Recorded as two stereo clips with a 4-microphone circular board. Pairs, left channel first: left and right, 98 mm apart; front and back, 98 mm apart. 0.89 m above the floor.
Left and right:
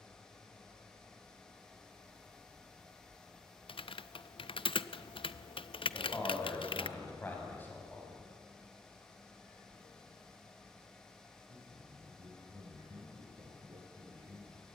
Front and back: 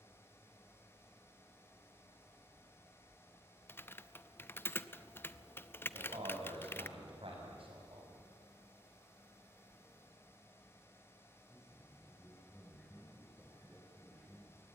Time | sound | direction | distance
3.7 | typing on a keyboard | 65° left | 0.6 m
5.9 | a man speaking | 160° left | 6 m
11.5 | a man speaking | 95° right | 4 m